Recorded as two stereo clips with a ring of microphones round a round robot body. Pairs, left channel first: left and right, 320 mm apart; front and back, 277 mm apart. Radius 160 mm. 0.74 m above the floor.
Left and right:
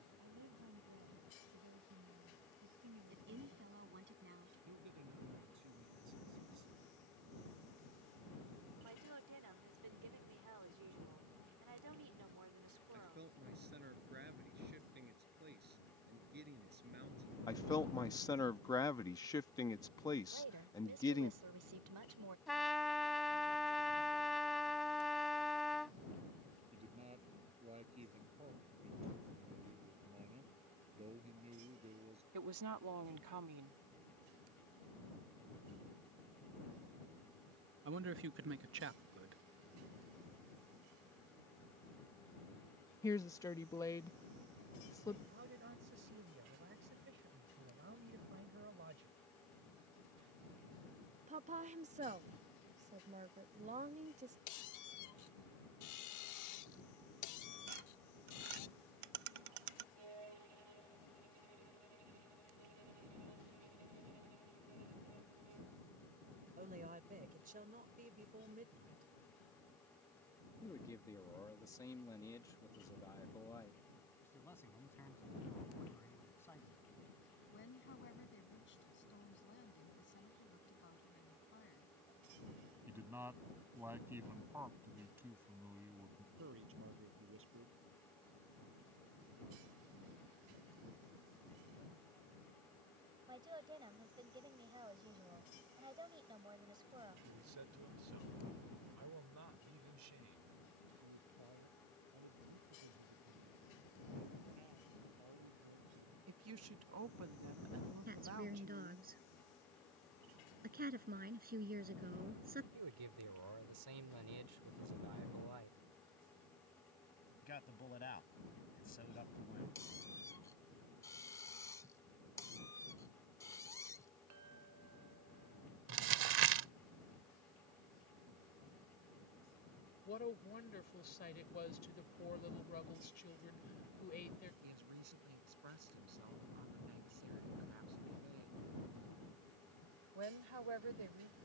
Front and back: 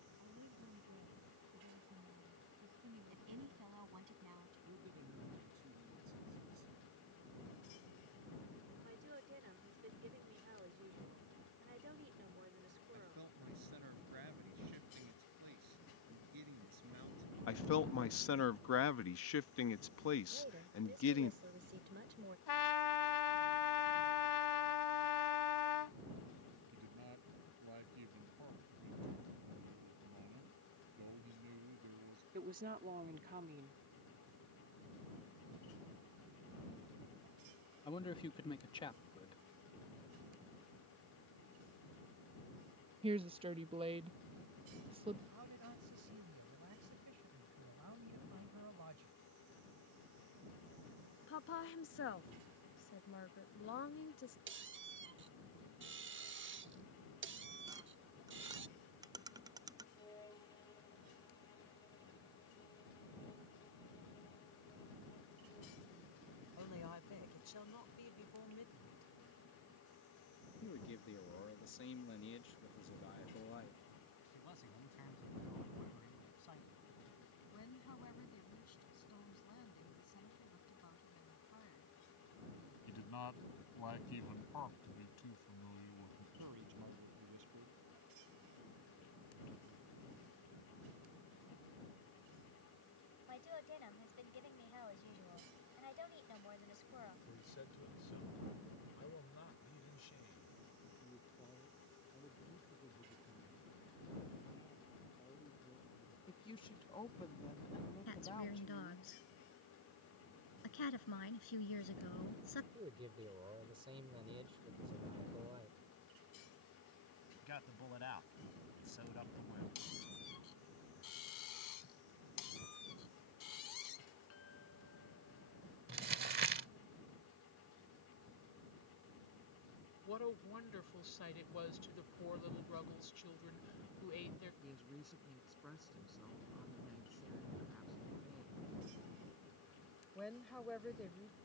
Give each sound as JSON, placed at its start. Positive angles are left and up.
{"t": 0.2, "sound": "a woman speaking", "azimuth_deg": -130}
{"t": 3.1, "sound": "a woman speaking", "azimuth_deg": -150}
{"t": 4.7, "sound": "a man speaking", "azimuth_deg": -130}
{"t": 8.8, "sound": "a woman speaking", "azimuth_deg": -125}
{"t": 12.9, "sound": "a man speaking", "azimuth_deg": -150}
{"t": 17.5, "sound": "a man speaking", "azimuth_deg": 15}
{"t": 20.3, "sound": "a woman speaking", "azimuth_deg": -120}
{"t": 22.5, "sound": "a trumpet", "azimuth_deg": 0}
{"t": 26.7, "sound": "a man speaking", "azimuth_deg": -160}
{"t": 32.3, "sound": "a woman speaking", "azimuth_deg": -120}
{"t": 37.9, "sound": "a man speaking", "azimuth_deg": -65}
{"t": 43.0, "sound": "a woman speaking", "azimuth_deg": 150}
{"t": 45.3, "sound": "a man speaking", "azimuth_deg": -145}
{"t": 51.3, "sound": "a woman speaking", "azimuth_deg": -30}
{"t": 54.5, "sound": "a squeak", "azimuth_deg": 130}
{"t": 57.7, "sound": "tapping", "azimuth_deg": -100}
{"t": 60.0, "sound": "a violin", "azimuth_deg": -80}
{"t": 66.6, "sound": "a woman speaking", "azimuth_deg": -25}
{"t": 70.6, "sound": "a man speaking", "azimuth_deg": 15}
{"t": 74.2, "sound": "a man speaking", "azimuth_deg": 5}
{"t": 77.5, "sound": "a woman speaking", "azimuth_deg": 35}
{"t": 82.9, "sound": "a man speaking", "azimuth_deg": -5}
{"t": 86.3, "sound": "a man speaking", "azimuth_deg": -145}
{"t": 93.3, "sound": "a woman speaking", "azimuth_deg": -15}
{"t": 97.3, "sound": "a man speaking", "azimuth_deg": -55}
{"t": 101.0, "sound": "a man speaking", "azimuth_deg": -80}
{"t": 106.3, "sound": "a woman speaking", "azimuth_deg": -70}
{"t": 108.1, "sound": "a woman speaking", "azimuth_deg": -25}
{"t": 112.7, "sound": "a man speaking", "azimuth_deg": -105}
{"t": 117.4, "sound": "a man speaking", "azimuth_deg": 25}
{"t": 119.8, "sound": "a squeak", "azimuth_deg": 10}
{"t": 124.3, "sound": "a clink", "azimuth_deg": -55}
{"t": 125.9, "sound": "crumpling", "azimuth_deg": -115}
{"t": 130.1, "sound": "a woman speaking", "azimuth_deg": 25}
{"t": 134.6, "sound": "a woman speaking", "azimuth_deg": -90}
{"t": 140.2, "sound": "a woman speaking", "azimuth_deg": -90}